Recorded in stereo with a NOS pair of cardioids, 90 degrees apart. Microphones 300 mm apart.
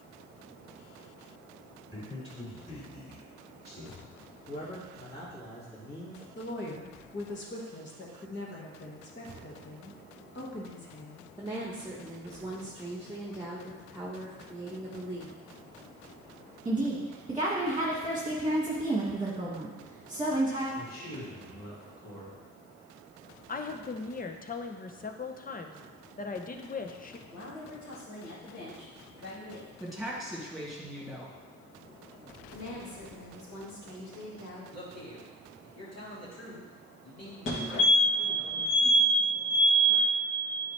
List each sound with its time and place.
1.9 s a man speaking: 15° left, 3 m; by 4.0 s 35° left, 3 m
4.5 s a man speaking: 35° left, 2.5 m
6.3 s a woman speaking: 40° left, 1.6 m
11.4 s a woman speaking: 10° right, 1.2 m
16.6 s a woman speaking: 15° right, 1.6 m
20.8 s a man speaking: 60° left, 3.5 m
23.5 s a woman speaking: 30° left, 0.7 m
27.3 s a woman speaking: 70° left, 2.5 m
29.8 s a woman speaking: straight ahead, 2.5 m
32.5 s a woman speaking: 70° left, 2.5 m
34.7 s a man speaking: 55° left, 3.5 m
37.5 s a fire alarm: 45° left, 2.5 m